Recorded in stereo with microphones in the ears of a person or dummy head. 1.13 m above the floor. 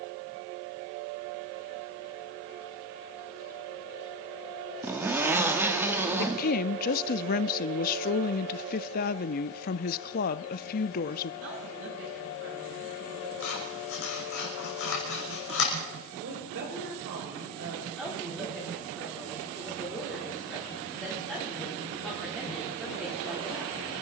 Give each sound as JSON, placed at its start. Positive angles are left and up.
{"t": 4.8, "sound": "a zipper", "side_deg": -10, "distance_m": 1.0}
{"t": 6.2, "sound": "a woman speaking", "side_deg": 45, "distance_m": 0.5}
{"t": 11.4, "sound": "a woman speaking", "side_deg": -80, "distance_m": 10.0}
{"t": 13.4, "sound": "scissors", "side_deg": 70, "distance_m": 4.0}
{"t": 16.2, "sound": "a woman speaking", "side_deg": -70, "distance_m": 6.0}
{"t": 18.0, "sound": "a woman speaking", "side_deg": 5, "distance_m": 3.5}